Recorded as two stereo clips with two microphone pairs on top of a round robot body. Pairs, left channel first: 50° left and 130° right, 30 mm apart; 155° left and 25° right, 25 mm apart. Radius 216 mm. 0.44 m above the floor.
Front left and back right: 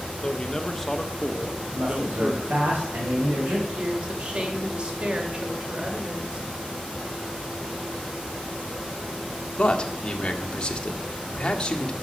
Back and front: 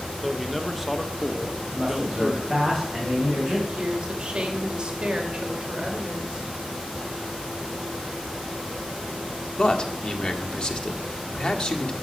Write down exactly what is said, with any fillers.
Though we never sought a pool, must observe fast and endure tears of shame and despair choked her utterance. But, the American persisted, perhaps you could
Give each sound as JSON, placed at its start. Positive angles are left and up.
{"t": 0.2, "sound": "a man speaking", "azimuth_deg": 55, "distance_m": 1.4}
{"t": 1.7, "sound": "a man speaking", "azimuth_deg": -125, "distance_m": 3.0}
{"t": 3.7, "sound": "a woman speaking", "azimuth_deg": -75, "distance_m": 2.0}
{"t": 9.6, "sound": "a man speaking", "azimuth_deg": 105, "distance_m": 1.8}